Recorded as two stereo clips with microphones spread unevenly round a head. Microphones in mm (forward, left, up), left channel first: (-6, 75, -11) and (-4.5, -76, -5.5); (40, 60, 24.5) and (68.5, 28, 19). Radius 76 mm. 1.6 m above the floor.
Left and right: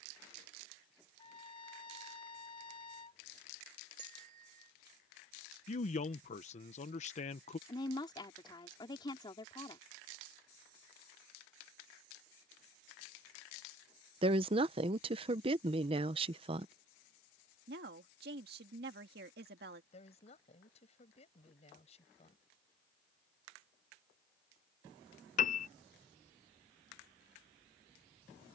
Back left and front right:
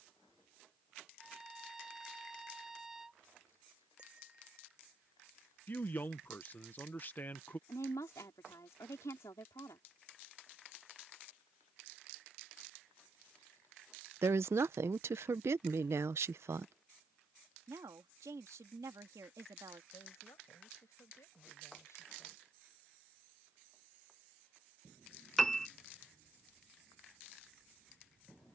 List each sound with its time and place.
1.2 s a trumpet: 35° left
4.0 s a bell: 130° right
5.7 s a man speaking: 120° left
7.7 s a woman speaking: 155° left
14.2 s a woman speaking: 35° right
17.7 s a woman speaking: 70° right
19.9 s a woman speaking: 140° left
25.4 s a piano: 55° left